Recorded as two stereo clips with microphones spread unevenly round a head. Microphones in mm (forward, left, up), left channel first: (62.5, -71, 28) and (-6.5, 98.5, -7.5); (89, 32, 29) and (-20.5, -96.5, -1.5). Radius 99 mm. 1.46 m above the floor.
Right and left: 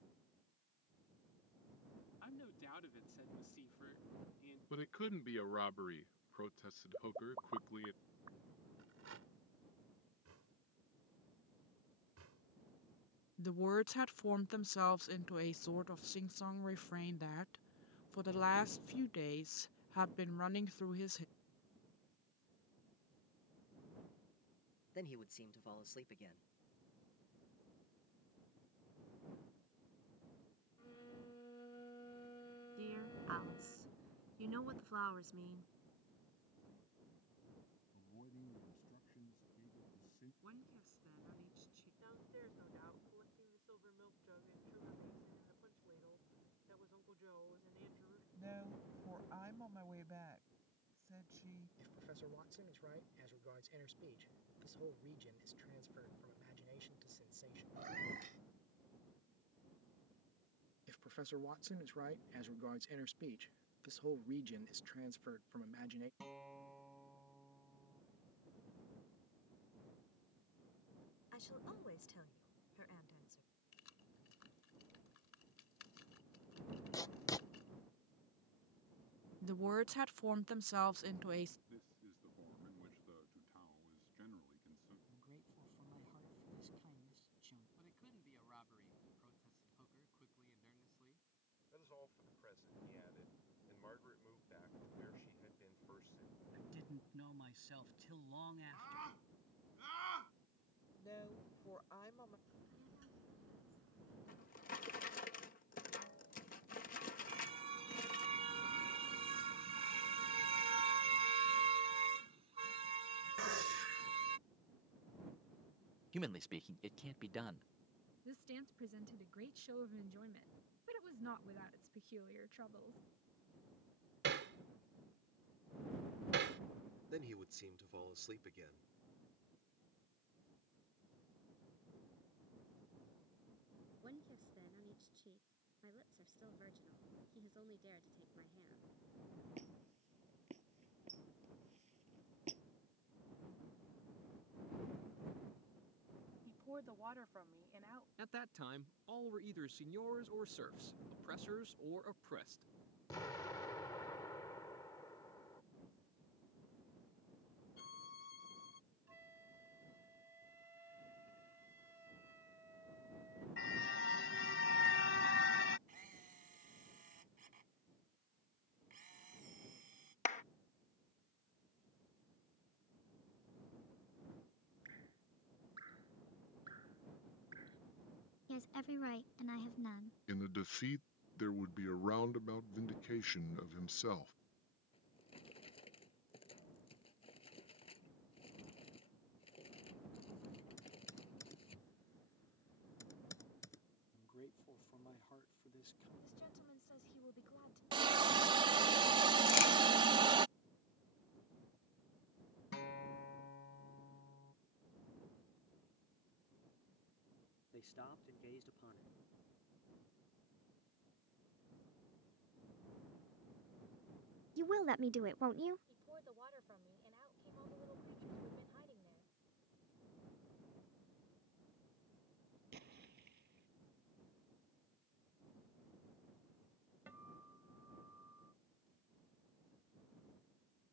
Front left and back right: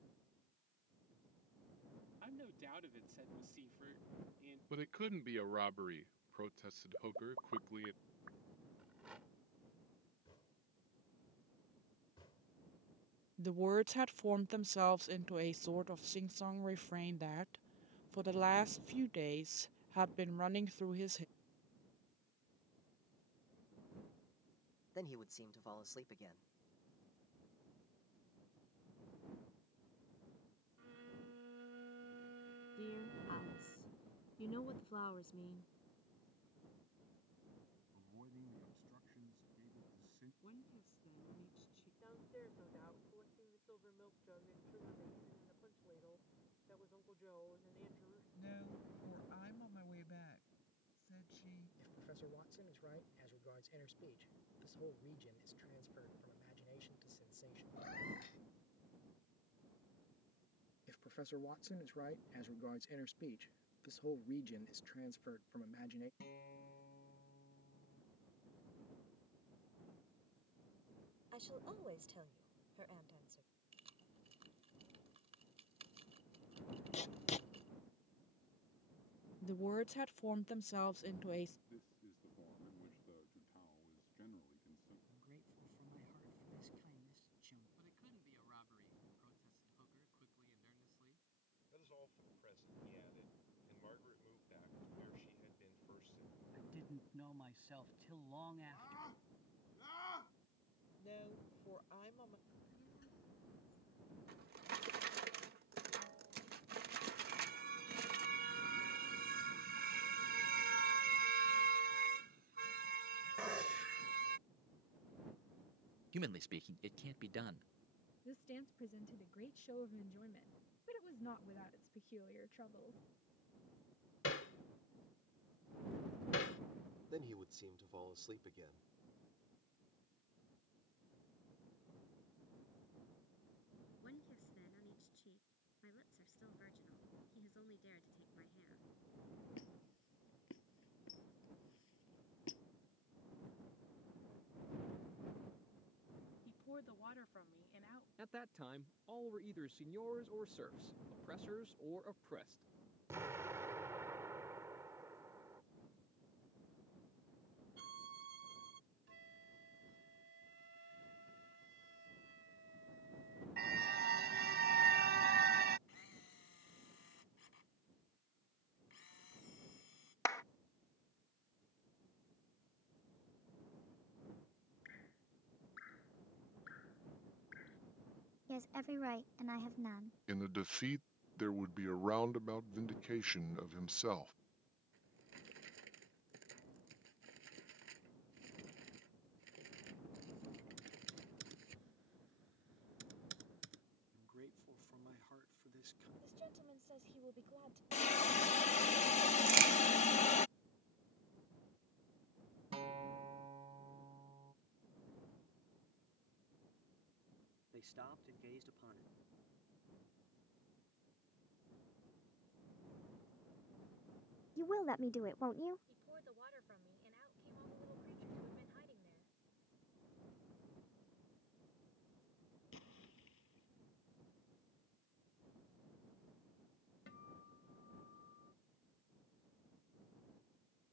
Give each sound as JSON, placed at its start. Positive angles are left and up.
{"t": 2.2, "sound": "a man speaking", "azimuth_deg": -90}
{"t": 4.7, "sound": "a man speaking", "azimuth_deg": -100}
{"t": 6.9, "sound": "a pop", "azimuth_deg": -175}
{"t": 8.8, "sound": "a rattle", "azimuth_deg": 140}
{"t": 10.2, "sound": "knocking", "azimuth_deg": 115}
{"t": 13.4, "sound": "a woman speaking", "azimuth_deg": -80}
{"t": 24.9, "sound": "a man speaking", "azimuth_deg": -25}
{"t": 30.8, "sound": "a violin", "azimuth_deg": -135}
{"t": 32.8, "sound": "a woman speaking", "azimuth_deg": 115}
{"t": 37.9, "sound": "a man speaking", "azimuth_deg": -120}
{"t": 40.4, "sound": "a woman speaking", "azimuth_deg": 110}
{"t": 42.0, "sound": "a woman speaking", "azimuth_deg": 130}
{"t": 48.4, "sound": "a woman speaking", "azimuth_deg": 35}
{"t": 51.8, "sound": "a man speaking", "azimuth_deg": 90}
{"t": 57.8, "sound": "a cat meowing", "azimuth_deg": 65}
{"t": 60.9, "sound": "a man speaking", "azimuth_deg": 95}
{"t": 66.2, "sound": "a guitar", "azimuth_deg": 20}
{"t": 71.3, "sound": "a woman speaking", "azimuth_deg": -70}
{"t": 73.7, "sound": "keys jangling", "azimuth_deg": -75}
{"t": 76.9, "sound": "writing", "azimuth_deg": 0}
{"t": 79.4, "sound": "a woman speaking", "azimuth_deg": 110}
{"t": 81.7, "sound": "a man speaking", "azimuth_deg": 105}
{"t": 85.1, "sound": "a man speaking", "azimuth_deg": 175}
{"t": 87.8, "sound": "a man speaking", "azimuth_deg": -155}
{"t": 91.7, "sound": "a man speaking", "azimuth_deg": 5}
{"t": 96.5, "sound": "a man speaking", "azimuth_deg": 145}
{"t": 98.7, "sound": "a scream", "azimuth_deg": 120}
{"t": 101.0, "sound": "a woman speaking", "azimuth_deg": 0}
{"t": 102.5, "sound": "a child speaking", "azimuth_deg": 95}
{"t": 104.3, "sound": "a drawer", "azimuth_deg": -105}
{"t": 107.3, "sound": "a car horn", "azimuth_deg": 180}
{"t": 113.4, "sound": "a gunshot", "azimuth_deg": 145}
{"t": 116.1, "sound": "a man speaking", "azimuth_deg": -160}
{"t": 118.2, "sound": "a woman speaking", "azimuth_deg": 105}
{"t": 124.2, "sound": "hammering", "azimuth_deg": 85}
{"t": 127.1, "sound": "a man speaking", "azimuth_deg": 160}
{"t": 134.0, "sound": "a woman speaking", "azimuth_deg": 45}
{"t": 139.6, "sound": "a squeak", "azimuth_deg": 55}
{"t": 146.4, "sound": "a woman speaking", "azimuth_deg": 35}
{"t": 148.2, "sound": "a man speaking", "azimuth_deg": 140}
{"t": 153.1, "sound": "an explosion", "azimuth_deg": -50}
{"t": 157.8, "sound": "a violin", "azimuth_deg": -110}
{"t": 159.1, "sound": "a flute", "azimuth_deg": -165}
{"t": 163.6, "sound": "a car horn", "azimuth_deg": -100}
{"t": 165.9, "sound": "a camera shutter", "azimuth_deg": 65}
{"t": 170.2, "sound": "a clap", "azimuth_deg": -20}
{"t": 174.8, "sound": "dripping", "azimuth_deg": 45}
{"t": 178.5, "sound": "a woman speaking", "azimuth_deg": -55}
{"t": 180.3, "sound": "a man speaking", "azimuth_deg": -45}
{"t": 184.9, "sound": "a drawer", "azimuth_deg": -130}
{"t": 190.8, "sound": "typing on a keyboard", "azimuth_deg": -145}
{"t": 194.1, "sound": "a man speaking", "azimuth_deg": -135}
{"t": 196.2, "sound": "a woman speaking", "azimuth_deg": -75}
{"t": 197.9, "sound": "a hiss", "azimuth_deg": 45}
{"t": 199.5, "sound": "a crack", "azimuth_deg": -95}
{"t": 202.7, "sound": "a guitar", "azimuth_deg": -70}
{"t": 207.7, "sound": "a man speaking", "azimuth_deg": -110}
{"t": 214.6, "sound": "a woman speaking", "azimuth_deg": 130}
{"t": 215.9, "sound": "a woman speaking", "azimuth_deg": -175}
{"t": 222.7, "sound": "an explosion", "azimuth_deg": 75}
{"t": 227.1, "sound": "a guitar", "azimuth_deg": 30}